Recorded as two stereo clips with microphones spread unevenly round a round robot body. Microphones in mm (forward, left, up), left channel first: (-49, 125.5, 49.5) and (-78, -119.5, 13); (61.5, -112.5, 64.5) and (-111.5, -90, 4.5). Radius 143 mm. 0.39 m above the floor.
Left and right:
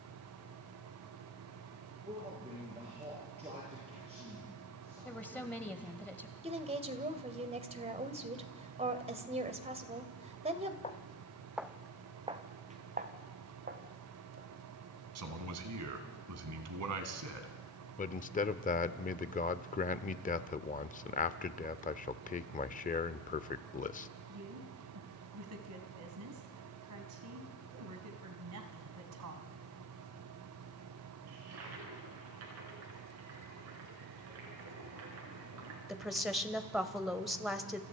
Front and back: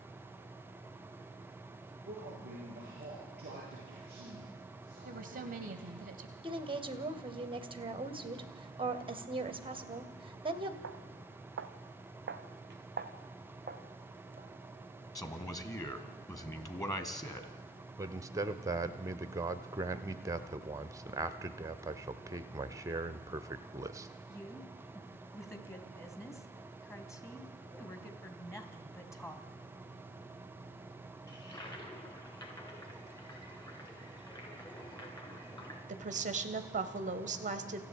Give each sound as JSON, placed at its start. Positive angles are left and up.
{"t": 2.0, "sound": "a man speaking", "azimuth_deg": -165, "distance_m": 9.5}
{"t": 5.0, "sound": "a woman speaking", "azimuth_deg": 170, "distance_m": 1.7}
{"t": 6.4, "sound": "a woman speaking", "azimuth_deg": -150, "distance_m": 2.0}
{"t": 10.8, "sound": "footsteps", "azimuth_deg": 145, "distance_m": 1.4}
{"t": 15.2, "sound": "a man speaking", "azimuth_deg": -85, "distance_m": 3.0}
{"t": 18.0, "sound": "a man speaking", "azimuth_deg": 140, "distance_m": 1.0}
{"t": 24.3, "sound": "a woman speaking", "azimuth_deg": -85, "distance_m": 3.0}
{"t": 31.3, "sound": "a toilet flushing", "azimuth_deg": -80, "distance_m": 6.0}
{"t": 35.9, "sound": "a woman speaking", "azimuth_deg": 180, "distance_m": 1.8}